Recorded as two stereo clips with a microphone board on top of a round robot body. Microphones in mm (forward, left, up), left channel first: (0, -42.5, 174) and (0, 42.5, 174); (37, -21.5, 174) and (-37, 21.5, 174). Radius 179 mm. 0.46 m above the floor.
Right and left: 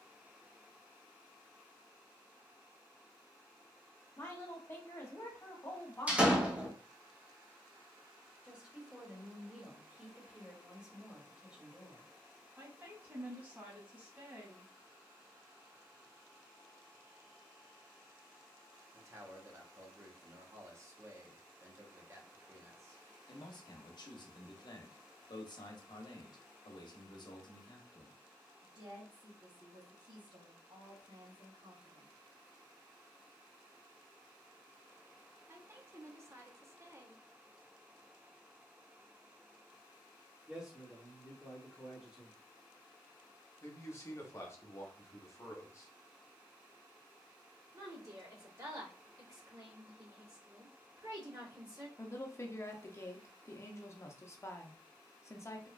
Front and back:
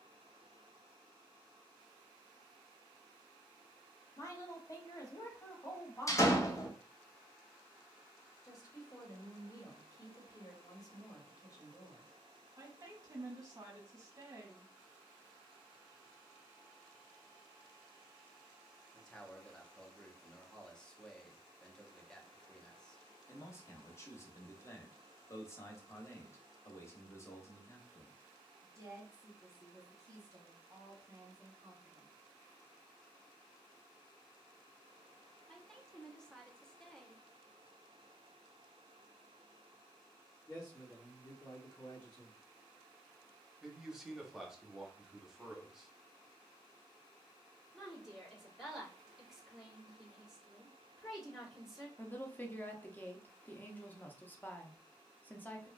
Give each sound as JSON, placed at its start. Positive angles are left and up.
{"t": 4.2, "sound": "a woman speaking", "azimuth_deg": -50, "distance_m": 1.4}
{"t": 6.1, "sound": "a door slam", "azimuth_deg": 15, "distance_m": 0.9}
{"t": 8.4, "sound": "a woman speaking", "azimuth_deg": 15, "distance_m": 1.5}
{"t": 12.6, "sound": "a woman speaking", "azimuth_deg": 135, "distance_m": 1.1}
{"t": 18.9, "sound": "a man speaking", "azimuth_deg": 50, "distance_m": 1.0}
{"t": 23.3, "sound": "a man speaking", "azimuth_deg": -80, "distance_m": 1.0}
{"t": 28.6, "sound": "a woman speaking", "azimuth_deg": 110, "distance_m": 1.5}
{"t": 35.5, "sound": "a woman speaking", "azimuth_deg": 50, "distance_m": 0.9}
{"t": 40.5, "sound": "a man speaking", "azimuth_deg": 25, "distance_m": 1.4}
{"t": 43.6, "sound": "a man speaking", "azimuth_deg": -130, "distance_m": 1.0}
{"t": 47.7, "sound": "a woman speaking", "azimuth_deg": 65, "distance_m": 1.9}
{"t": 52.0, "sound": "a woman speaking", "azimuth_deg": -80, "distance_m": 0.8}